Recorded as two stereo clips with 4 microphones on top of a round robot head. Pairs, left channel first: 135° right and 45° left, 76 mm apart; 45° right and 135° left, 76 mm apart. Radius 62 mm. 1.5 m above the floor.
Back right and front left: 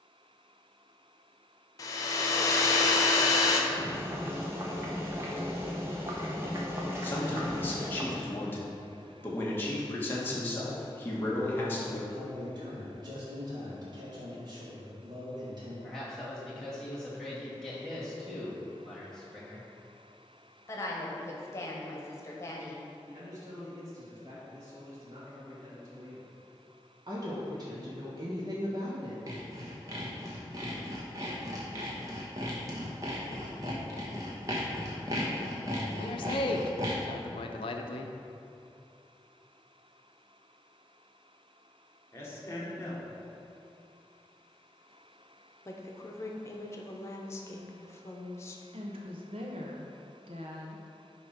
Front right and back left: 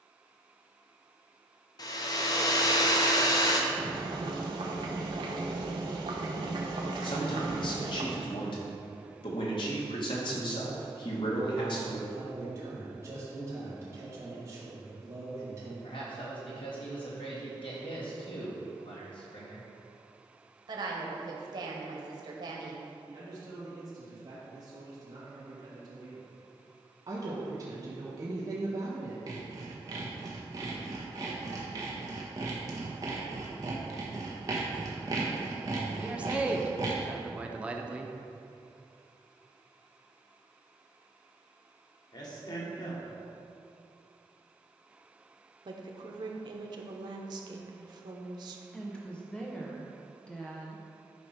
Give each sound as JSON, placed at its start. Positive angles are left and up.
{"t": 1.8, "sound": "a hair dryer", "azimuth_deg": -85, "distance_m": 0.7}
{"t": 3.7, "sound": "boiling", "azimuth_deg": 105, "distance_m": 1.0}
{"t": 7.0, "sound": "a man speaking", "azimuth_deg": -70, "distance_m": 1.3}
{"t": 12.1, "sound": "a man speaking", "azimuth_deg": 80, "distance_m": 2.0}
{"t": 15.8, "sound": "a man speaking", "azimuth_deg": -50, "distance_m": 2.0}
{"t": 20.7, "sound": "a woman speaking", "azimuth_deg": 170, "distance_m": 1.0}
{"t": 23.1, "sound": "a man speaking", "azimuth_deg": 95, "distance_m": 2.5}
{"t": 27.1, "sound": "a woman speaking", "azimuth_deg": 85, "distance_m": 1.2}
{"t": 29.3, "sound": "sawing", "azimuth_deg": 90, "distance_m": 0.9}
{"t": 36.0, "sound": "a man speaking", "azimuth_deg": -150, "distance_m": 0.6}
{"t": 42.1, "sound": "a man speaking", "azimuth_deg": -80, "distance_m": 1.6}
{"t": 45.6, "sound": "a woman speaking", "azimuth_deg": 170, "distance_m": 0.9}
{"t": 48.7, "sound": "a woman speaking", "azimuth_deg": 35, "distance_m": 0.8}